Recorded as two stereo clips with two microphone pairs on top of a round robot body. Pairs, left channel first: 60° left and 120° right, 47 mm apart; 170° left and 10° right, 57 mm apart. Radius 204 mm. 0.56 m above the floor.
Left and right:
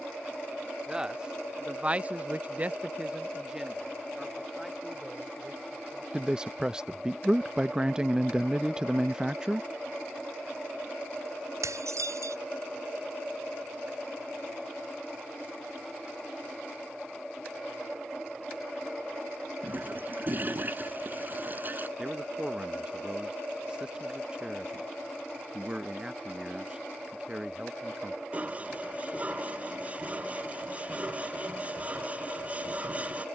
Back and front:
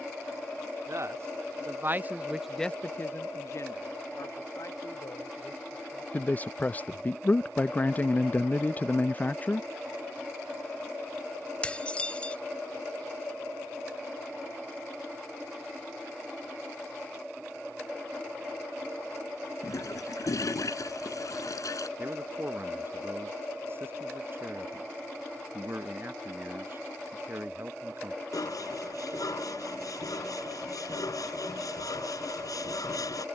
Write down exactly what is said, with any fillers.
Thus, the vices which despotism engenders are precisely those which... Did they suppress the beetroot by granting an indemnity to the manufacturer? They were the forerunners of those sisters of charity who were in after years to carry health and comfort.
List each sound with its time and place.
0.9 s a man speaking: 45° right; by 6.0 s 150° left
6.1 s a man speaking: 175° left
11.6 s dishes clattering: 120° right
19.6 s a toilet flushing: 170° right
22.0 s a man speaking: 50° right
28.3 s dishes clattering: straight behind